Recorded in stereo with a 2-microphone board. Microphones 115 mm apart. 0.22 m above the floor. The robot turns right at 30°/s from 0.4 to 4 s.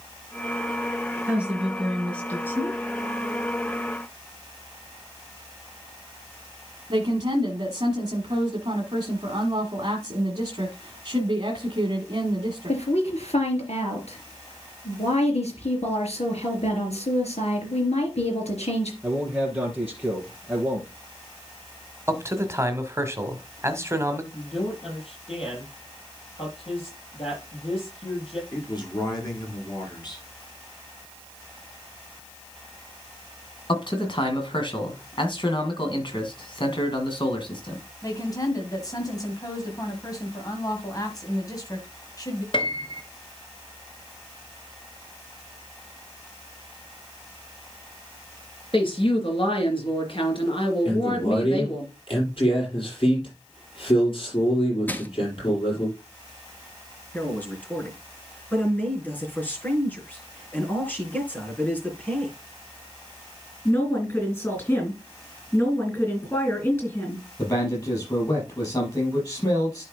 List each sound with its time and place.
1.3 s a woman speaking: 15° right, 4 m; by 2.8 s 30° left, 4 m
6.9 s a woman speaking: 45° right (ahead or behind), 1.6 m
12.7 s a woman speaking: 75° left (ahead or behind), 3.5 m
19.0 s a man speaking: centre (ahead or behind), 3 m
22.1 s a man speaking: 25° right (ahead or behind), 1.3 m
24.3 s a man speaking: 60° left (ahead or behind), 7 m
28.5 s a man speaking: 40° left (ahead or behind), 4 m
33.7 s a man speaking: 50° left (ahead or behind), 2.0 m
38.0 s a woman speaking: 35° left (ahead or behind), 1.9 m
42.5 s a piano: 50° left (ahead or behind), 0.9 m
48.7 s a woman speaking: 55° left (ahead or behind), 3 m
50.9 s a man speaking: 55° left (ahead or behind), 7.5 m
54.9 s crushing: 15° left (ahead or behind), 1.0 m
57.1 s a man speaking: 15° left (ahead or behind), 3.5 m
63.6 s a woman speaking: 25° left (ahead or behind), 4.5 m
67.4 s a man speaking: 30° left (ahead or behind), 6 m